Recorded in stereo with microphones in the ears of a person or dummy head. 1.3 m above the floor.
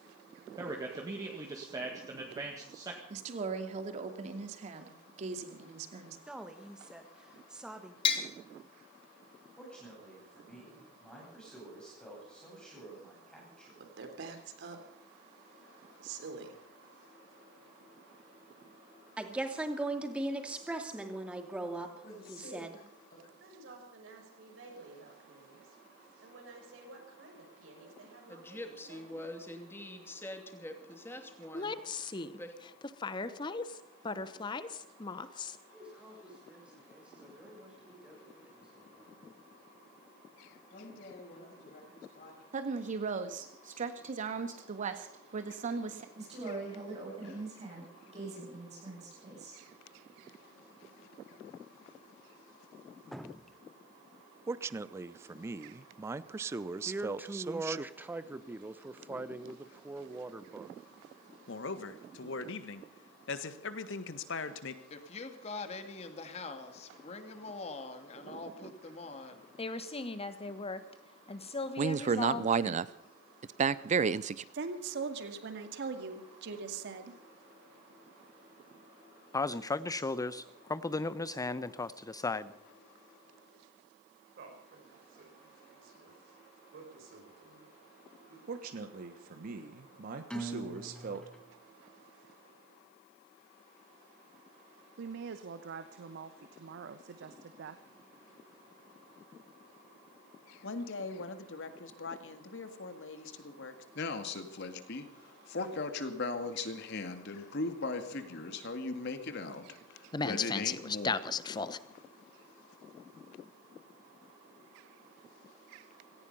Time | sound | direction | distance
0.6 | a man speaking | 20° right (ahead or behind) | 1.8 m
3.1 | a woman speaking | 40° right (ahead or behind) | 2.5 m
6.3 | a woman speaking | 5° right (ahead or behind) | 1.6 m
8.1 | tapping | 35° left (ahead or behind) | 2 m
9.6 | a man speaking | centre (ahead or behind) | 9 m
13.8 | a woman speaking | 70° right (ahead or behind) | 3 m
19.2 | a woman speaking | 5° right (ahead or behind) | 2.5 m
22.0 | a woman speaking | 55° left (ahead or behind) | 9 m
23.4 | a woman speaking | 80° right | 7 m
28.3 | a woman speaking | 15° left (ahead or behind) | 2.5 m
31.5 | a woman speaking | 30° left (ahead or behind) | 1.1 m
35.7 | a man speaking | 5° right (ahead or behind) | 7.5 m
40.7 | a woman speaking | 55° left (ahead or behind) | 6 m
42.5 | a woman speaking | 45° right (ahead or behind) | 1.7 m
46.1 | a woman speaking | 40° right (ahead or behind) | 8.5 m
53.1 | dripping | centre (ahead or behind) | 0.6 m
54.5 | a man speaking | 15° right (ahead or behind) | 0.6 m
56.9 | a man speaking | 10° right (ahead or behind) | 0.9 m
61.5 | a man speaking | 75° left (ahead or behind) | 1.5 m
64.9 | a woman speaking | 45° left (ahead or behind) | 2.5 m
69.6 | a woman speaking | 30° left (ahead or behind) | 1.2 m
71.8 | a man speaking | 35° right (ahead or behind) | 0.6 m
74.5 | a woman speaking | 70° right (ahead or behind) | 2 m
79.3 | a man speaking | 20° left (ahead or behind) | 0.7 m
84.4 | a man speaking | 60° right (ahead or behind) | 5 m
88.5 | a man speaking | 50° right (ahead or behind) | 1.2 m
90.3 | a guitar | 5° left (ahead or behind) | 2 m
95.0 | a woman speaking | 65° right (ahead or behind) | 1.0 m
100.6 | a woman speaking | 85° left | 1.8 m
104.0 | a man speaking | 70° left (ahead or behind) | 2 m
110.1 | a man speaking | 30° left (ahead or behind) | 1.0 m